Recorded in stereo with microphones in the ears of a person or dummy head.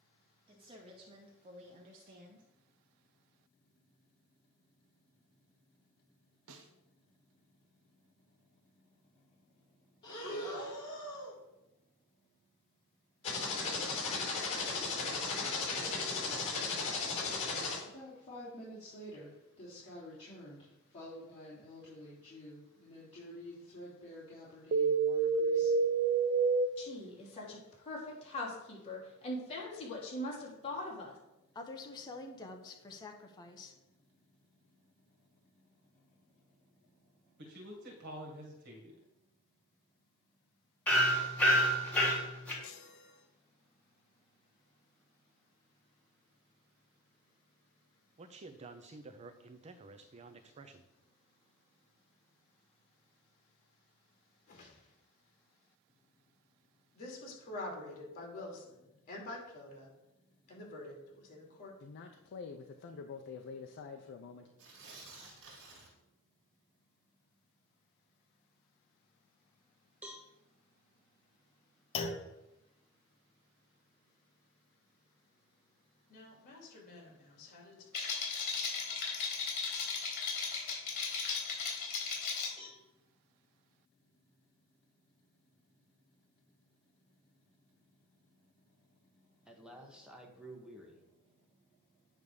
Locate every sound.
0.5 s a woman speaking: 30° right (ahead or behind), 1.8 m; by 2.5 s 40° right (ahead or behind), 0.9 m
6.5 s a snare drum: 80° right, 1.0 m
10.0 s breathing: 20° left (ahead or behind), 3 m
13.2 s typing on a keyboard: 35° left (ahead or behind), 5 m
17.9 s a woman speaking: 35° left (ahead or behind), 3 m
24.7 s an alarm: 50° right (ahead or behind), 0.6 m
26.8 s a woman speaking: 30° left (ahead or behind), 3.5 m
31.6 s a woman speaking: 20° left (ahead or behind), 1.1 m
37.4 s a man speaking: 60° right (ahead or behind), 1.9 m
40.9 s hammering: 5° left (ahead or behind), 2.5 m
42.6 s a chime: 65° left (ahead or behind), 1.1 m
48.2 s a man speaking: 35° right (ahead or behind), 0.7 m
54.5 s a whoosh: 35° left (ahead or behind), 1.2 m
57.0 s a woman speaking: 45° left (ahead or behind), 3 m
61.8 s a man speaking: 60° left (ahead or behind), 0.7 m
64.6 s tearing paper: 80° right, 2.5 m
70.0 s a cowbell: 10° right (ahead or behind), 1.1 m
72.0 s a clunk: 30° left (ahead or behind), 1.1 m
76.1 s a woman speaking: 45° left (ahead or behind), 3 m
77.9 s a rattle: 45° left (ahead or behind), 3.5 m
82.6 s a cowbell: 30° right (ahead or behind), 1.9 m
89.5 s a man speaking: 5° right (ahead or behind), 1.5 m